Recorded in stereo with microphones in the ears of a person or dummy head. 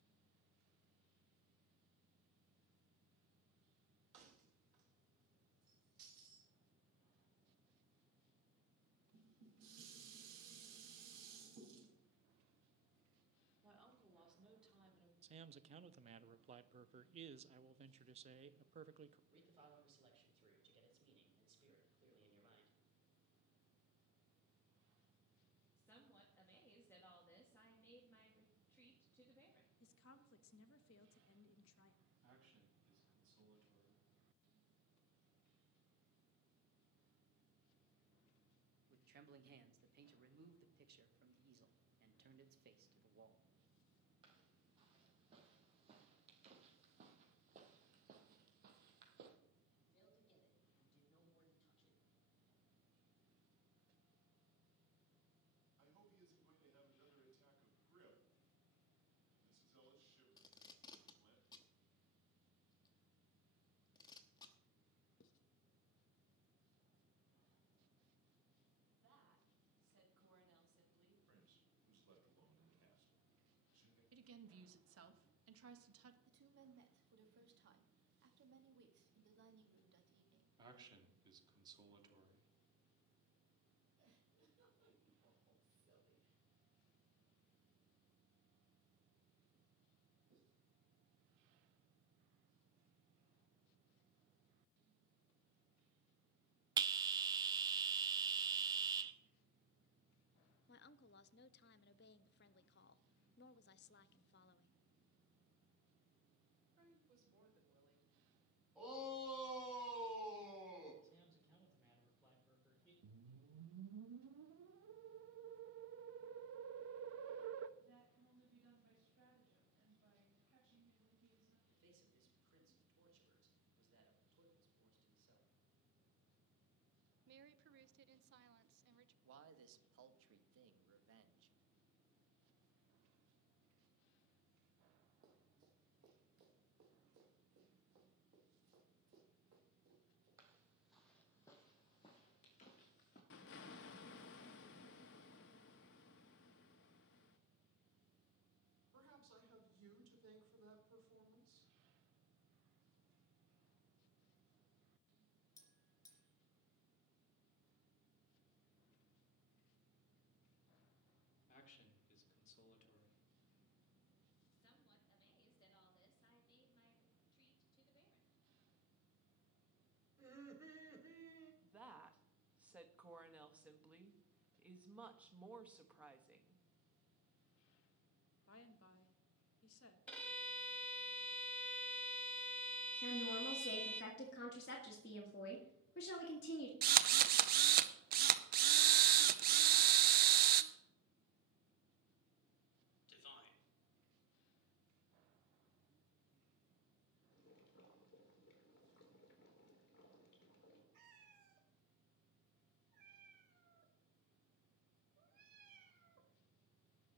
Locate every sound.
4.1 s keys jangling: 40° right (ahead or behind), 2.5 m; by 6.5 s 55° right (ahead or behind), 4.5 m
9.1 s dishes clattering: 90° right, 5.5 m
13.6 s a woman speaking: centre (ahead or behind), 3 m
15.2 s a man speaking: 30° right (ahead or behind), 0.6 m
19.3 s a man speaking: 30° right (ahead or behind), 3.5 m
25.8 s a woman speaking: 15° left (ahead or behind), 1.9 m
29.8 s a woman speaking: 75° left (ahead or behind), 1.3 m
32.2 s a man speaking: 70° right (ahead or behind), 8.5 m
38.9 s a man speaking: 55° right (ahead or behind), 1.3 m
44.2 s footsteps: 25° right (ahead or behind), 4 m; by 49.3 s 55° right (ahead or behind), 2.5 m
49.8 s a man speaking: 35° left (ahead or behind), 7.5 m
55.8 s a man speaking: 65° right (ahead or behind), 6.5 m
60.4 s tape being pulled: 25° left (ahead or behind), 1.2 m
65.2 s writing: 75° left (ahead or behind), 0.8 m
68.9 s a woman speaking: 70° right (ahead or behind), 5.5 m
71.3 s a man speaking: 85° right, 4.5 m
74.1 s a woman speaking: 75° right (ahead or behind), 1.7 m
76.3 s a woman speaking: 60° right (ahead or behind), 1.7 m
80.6 s a man speaking: 25° right (ahead or behind), 2.5 m
84.0 s a giggle: 45° right (ahead or behind), 8.5 m
90.3 s writing: 45° right (ahead or behind), 8.5 m
96.8 s a bell: 20° right (ahead or behind), 0.9 m
100.7 s a woman speaking: 55° left (ahead or behind), 0.6 m
106.8 s a woman speaking: 45° right (ahead or behind), 3 m
108.8 s a shout: 5° left (ahead or behind), 6.5 m
111.0 s a man speaking: 5° left (ahead or behind), 4.5 m
113.0 s a whoosh: 70° right (ahead or behind), 0.8 m
117.8 s a woman speaking: 65° right (ahead or behind), 6.5 m
121.7 s a man speaking: 75° right (ahead or behind), 4.5 m
127.3 s a woman speaking: 60° right (ahead or behind), 0.8 m
129.2 s a man speaking: 80° right, 1.3 m
135.2 s running footsteps: 45° right (ahead or behind), 3 m; by 140.3 s 60° right (ahead or behind), 8 m
140.4 s footsteps: 15° right (ahead or behind), 2.5 m; by 143.2 s 50° left (ahead or behind), 3.5 m
143.3 s an explosion: 60° left (ahead or behind), 1.0 m
148.9 s a woman speaking: 80° right, 3.5 m
155.6 s a bell: 20° left (ahead or behind), 2.5 m
161.5 s a man speaking: 45° left (ahead or behind), 3 m
164.5 s a woman speaking: 25° left (ahead or behind), 6.5 m
170.2 s laughter: 20° right (ahead or behind), 3.5 m
171.6 s a woman speaking: 10° right (ahead or behind), 1.3 m
178.5 s a woman speaking: 70° left (ahead or behind), 1.4 m
180.1 s a violin: 10° left (ahead or behind), 1.9 m
183.0 s a woman speaking: 65° left (ahead or behind), 2 m
186.8 s a drill: 45° right (ahead or behind), 0.6 m
193.1 s a man speaking: 75° left (ahead or behind), 2.5 m
197.3 s boiling: 60° left (ahead or behind), 3 m
200.9 s a cat meowing: 50° right (ahead or behind), 1.8 m